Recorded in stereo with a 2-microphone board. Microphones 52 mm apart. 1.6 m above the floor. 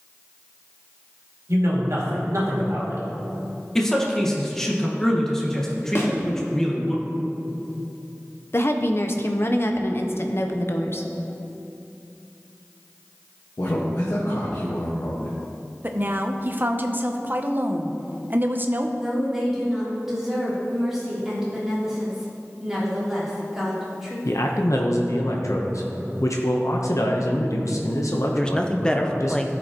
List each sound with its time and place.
1.5 s a man speaking: 80° right, 2 m
3.8 s a man speaking: 10° left (ahead or behind), 1.3 m
6.0 s a thud: 50° left (ahead or behind), 1.4 m
8.5 s a woman speaking: 50° left (ahead or behind), 0.7 m
13.6 s a man speaking: 85° left, 1.3 m
15.8 s a woman speaking: 40° right (ahead or behind), 0.6 m
19.0 s a woman speaking: 10° right (ahead or behind), 3 m
24.2 s a man speaking: 80° left, 0.8 m
28.4 s a man speaking: 15° left (ahead or behind), 0.6 m